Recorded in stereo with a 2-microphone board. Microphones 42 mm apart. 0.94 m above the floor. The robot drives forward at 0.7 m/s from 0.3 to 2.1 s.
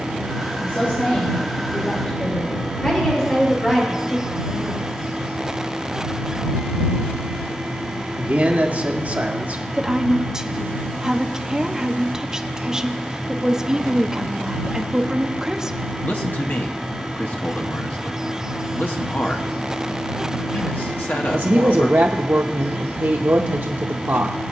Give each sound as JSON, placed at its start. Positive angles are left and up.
{"t": 0.6, "sound": "a woman speaking", "side_deg": 65, "distance_m": 3.5}
{"t": 2.8, "sound": "a woman speaking", "side_deg": 25, "distance_m": 5.5}
{"t": 8.2, "sound": "a man speaking", "side_deg": -35, "distance_m": 1.9}
{"t": 9.7, "sound": "a woman speaking", "side_deg": -10, "distance_m": 0.9}
{"t": 16.0, "sound": "a man speaking", "side_deg": 55, "distance_m": 1.3}
{"t": 21.3, "sound": "a woman speaking", "side_deg": -65, "distance_m": 0.7}